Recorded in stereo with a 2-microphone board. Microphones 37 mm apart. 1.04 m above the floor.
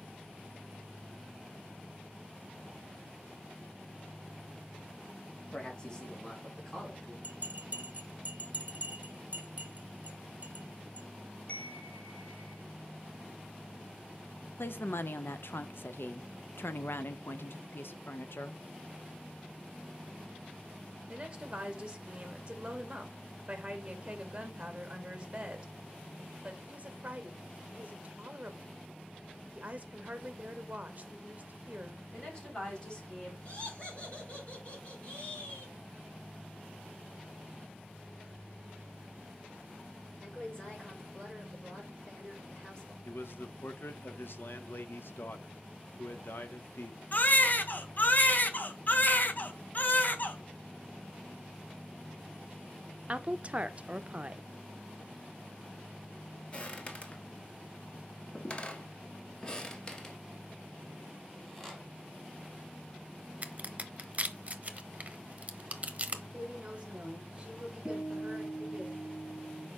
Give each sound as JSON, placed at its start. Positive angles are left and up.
{"t": 5.5, "sound": "a man speaking", "side_deg": 30, "distance_m": 2.0}
{"t": 7.2, "sound": "a bell", "side_deg": -40, "distance_m": 1.1}
{"t": 11.5, "sound": "a chime", "side_deg": 40, "distance_m": 1.0}
{"t": 14.6, "sound": "a woman speaking", "side_deg": 75, "distance_m": 0.7}
{"t": 21.1, "sound": "a woman speaking", "side_deg": -25, "distance_m": 1.8}
{"t": 26.7, "sound": "a woman speaking", "side_deg": -40, "distance_m": 1.1}
{"t": 32.1, "sound": "a woman speaking", "side_deg": 20, "distance_m": 5.0}
{"t": 33.5, "sound": "laughter", "side_deg": 35, "distance_m": 4.5}
{"t": 40.2, "sound": "a woman speaking", "side_deg": 25, "distance_m": 5.0}
{"t": 43.0, "sound": "a man speaking", "side_deg": 70, "distance_m": 0.8}
{"t": 47.1, "sound": "a baby crying", "side_deg": 50, "distance_m": 0.9}
{"t": 53.1, "sound": "a woman speaking", "side_deg": -35, "distance_m": 0.6}
{"t": 56.5, "sound": "footsteps", "side_deg": 30, "distance_m": 1.5}
{"t": 63.4, "sound": "a crack", "side_deg": -35, "distance_m": 0.9}
{"t": 66.3, "sound": "a woman speaking", "side_deg": -25, "distance_m": 3.5}
{"t": 67.8, "sound": "a guitar", "side_deg": 35, "distance_m": 4.5}